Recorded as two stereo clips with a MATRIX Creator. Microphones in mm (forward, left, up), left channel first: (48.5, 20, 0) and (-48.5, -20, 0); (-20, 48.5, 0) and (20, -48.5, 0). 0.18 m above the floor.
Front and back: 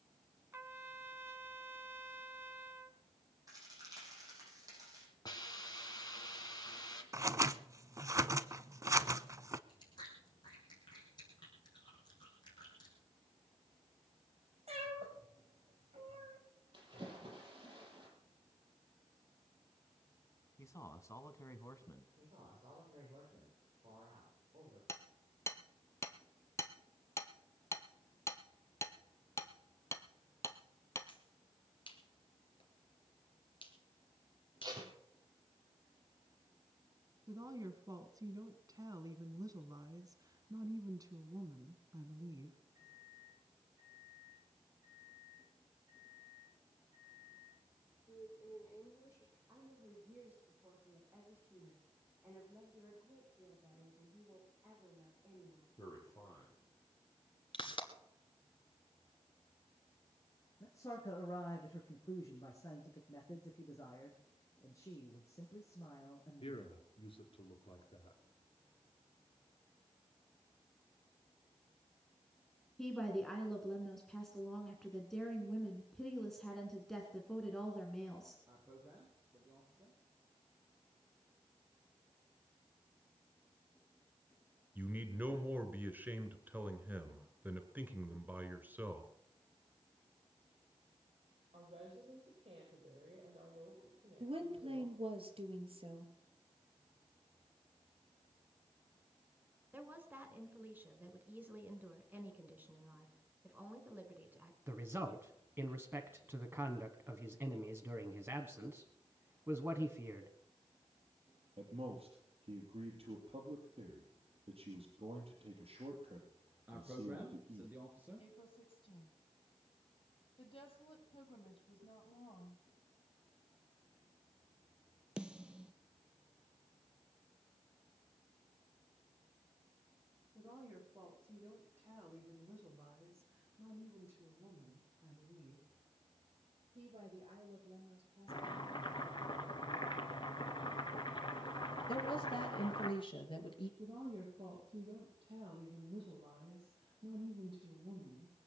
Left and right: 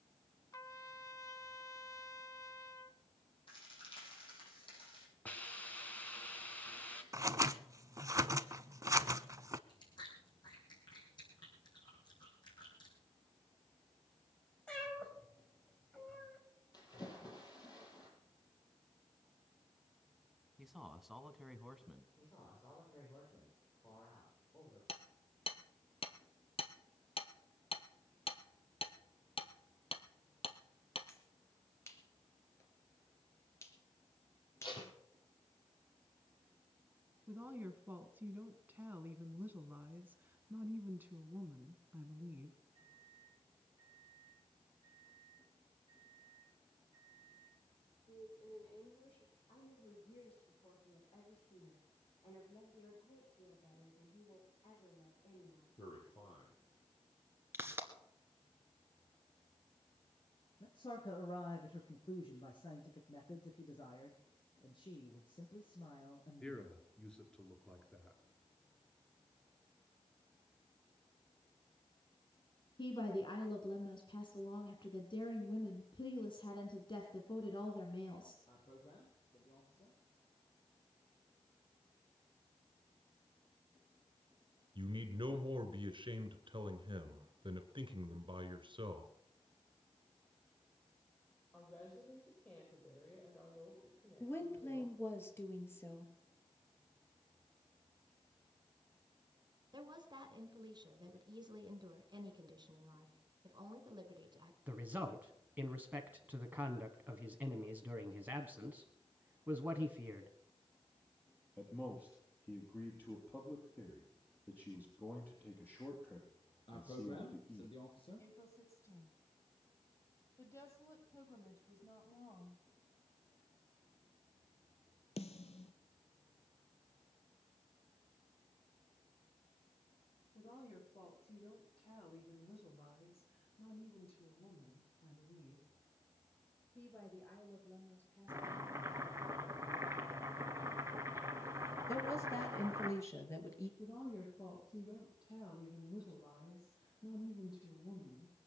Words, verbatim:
He saw a solitary horseman. He saw a solitary horseman far out over. With all your faults, you don't tell even little lies, not even to a woman, I believe. He is in an anguish I never years before he had ever seen it, and have let your hurt feel better than he will ever let anyone. Very fine. Let Sarka arrive at her conclusion by scientific methods if he desired, and she would simply smile and... Hera used it to look like that. He by the Isle of Lemnos passed along after the daring women, pitiless had unto death devoted all their males. Our program, what do you want to say? You need no more be ashamed of telling him than of thinking them by yourself. Our residents of Canterbury and our local connections. Gwynplaine was doing so. There was that in Felicia that would easily endure any condition in life, if only the liberty to act. The result, in respect to the conduct of his enemies during his absence, was what he feared. At most, he agreed to a public theory that she was going to take a short trip. Our program, said the officer. April sixteenth. The desolate pilgrimage was not long. With all your faults, you don't tell even little lies, not even to a woman, I believe. He by the Isle of Lemnos passed. There was that in Felicia that would eat. With all your faults, you don't tell even little lies, not even to a woman,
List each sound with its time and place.
0.5 s a trumpet: 145° left, 1.1 m
3.5 s a crack: 145° left, 9 m
5.2 s a hiss: 45° left, 2 m
7.1 s scissors: 110° right, 0.5 m
9.7 s chewing: 70° left, 5 m
14.7 s a cat meowing: 170° right, 4.5 m
16.7 s a splash: 160° left, 6 m
20.6 s a man speaking: 20° left, 1.1 m
22.2 s a man speaking: 170° left, 9.5 m
24.9 s hammering: 85° left, 1.2 m
31.1 s a finger snap: 50° left, 2.5 m
34.6 s tape being pulled: 150° left, 3.5 m
37.3 s a woman speaking: 130° right, 1.4 m
42.8 s a microwave: 145° left, 5 m
48.1 s a woman speaking: 85° left, 6.5 m
49.5 s a woman speaking: 130° left, 7.5 m
55.8 s a man speaking: 80° left, 4 m
57.5 s a pop: 5° right, 1.8 m
60.6 s a man speaking: 80° left, 2.5 m
66.4 s a man speaking: 30° left, 3.5 m
72.8 s a woman speaking: 105° left, 2 m
78.5 s a man speaking: 135° left, 7.5 m
84.8 s a man speaking: 90° right, 2 m
91.5 s a woman speaking: 175° right, 5 m
94.2 s a woman speaking: straight behind, 3.5 m
99.7 s a woman speaking: 90° right, 2.5 m
104.7 s a man speaking: 120° right, 1.3 m
111.6 s a man speaking: 175° right, 3.5 m
116.7 s a man speaking: 130° left, 3 m
118.2 s a woman speaking: 50° left, 5 m
125.2 s a snare drum: 120° left, 0.8 m
130.3 s a woman speaking: 135° left, 9 m
136.8 s a woman speaking: 175° right, 7.5 m
138.3 s chopping: 10° right, 1.7 m
141.9 s a woman speaking: 55° left, 3.5 m
143.8 s a woman speaking: 160° left, 6 m